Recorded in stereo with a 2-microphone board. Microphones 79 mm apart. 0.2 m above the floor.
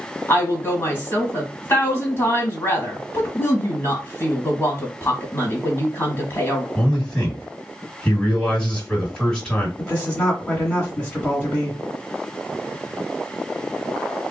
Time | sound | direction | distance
0.3 | a woman speaking | 30° left (ahead or behind) | 1.6 m
6.8 | a man speaking | 10° left (ahead or behind) | 2 m
9.8 | a woman speaking | 20° left (ahead or behind) | 2 m